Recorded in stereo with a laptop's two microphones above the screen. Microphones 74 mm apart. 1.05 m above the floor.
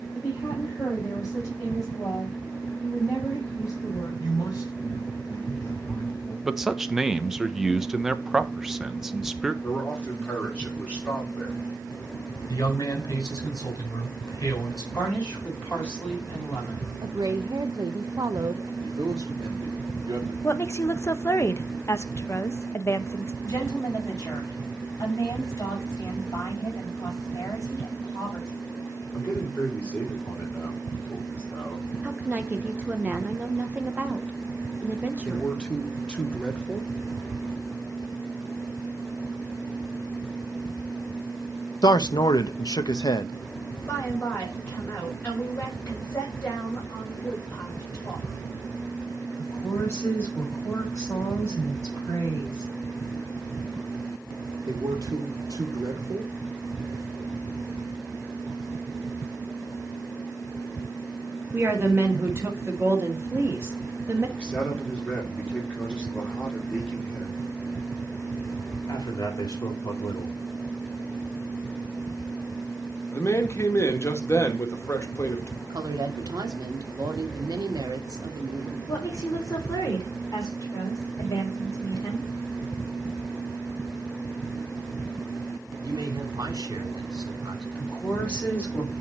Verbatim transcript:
If he hadn't heard there was such a thing as love, he would never have used the word. You must. But such names are used in their proper sense in spirit. There were often parrots that would stop there. The young man paced his consulting room, pale and garnished with parsley and lemon. A gray-haired lady followed. Those would be good. What makes you look so flurried? Asked Rose, advancing. Gentlemen of the jury, a man's God stands by him in prosperity and poverty. I'm getting fairly sated on it now. How can I give you to a man I know nothing about? An adventurer. You were too, too dreadful? Star snorted and shook his head. By and by it would come out, and we went and sat down on the wood pile to talk. The choruses were Cork songs in its praise. They were too, too dreadful? We are the men who took the golden fleece. The men he sat up in his bed and became conscious of a hot and aching head. After that, they spoke but little. The man came in just then with a fresh plate of colored advertisement lauding the many merits of the new. What makes you look so flurried? Asked Rose, advancing to meet him. You may have my share of this. The choruses were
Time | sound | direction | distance
0.1 | a woman speaking | 45° left (ahead or behind) | 5 m
4.2 | a man speaking | 50° left (ahead or behind) | 4 m
6.4 | a man speaking | 5° right (ahead or behind) | 0.7 m
9.6 | a man speaking | 20° left (ahead or behind) | 3 m
12.5 | a man speaking | 55° left (ahead or behind) | 3.5 m
14.9 | a woman speaking | 25° left (ahead or behind) | 4 m
17.0 | a woman speaking | 60° right (ahead or behind) | 0.6 m
18.8 | a man speaking | 70° right (ahead or behind) | 1.8 m
20.4 | a woman speaking | 35° left (ahead or behind) | 0.8 m
23.4 | a woman speaking | 45° left (ahead or behind) | 6 m
29.1 | a man speaking | 25° left (ahead or behind) | 4 m
32.0 | a woman speaking | 20° right (ahead or behind) | 0.7 m
35.2 | a man speaking | 15° left (ahead or behind) | 1.0 m
41.8 | a man speaking | 70° left (ahead or behind) | 0.7 m
43.9 | a woman speaking | 30° left (ahead or behind) | 5 m
49.4 | a woman speaking | 35° left (ahead or behind) | 5 m
54.7 | a man speaking | 60° right (ahead or behind) | 1.6 m
61.5 | a woman speaking | 35° right (ahead or behind) | 1.3 m
64.4 | a man speaking | 15° left (ahead or behind) | 3 m
68.9 | a man speaking | 60° left (ahead or behind) | 2.5 m
73.1 | a man speaking | 35° left (ahead or behind) | 1.6 m
75.6 | a woman speaking | 65° right (ahead or behind) | 1.3 m
78.9 | a woman speaking | 45° left (ahead or behind) | 3.5 m
85.8 | a man speaking | 70° right (ahead or behind) | 2.5 m
87.8 | a woman speaking | 25° left (ahead or behind) | 3.5 m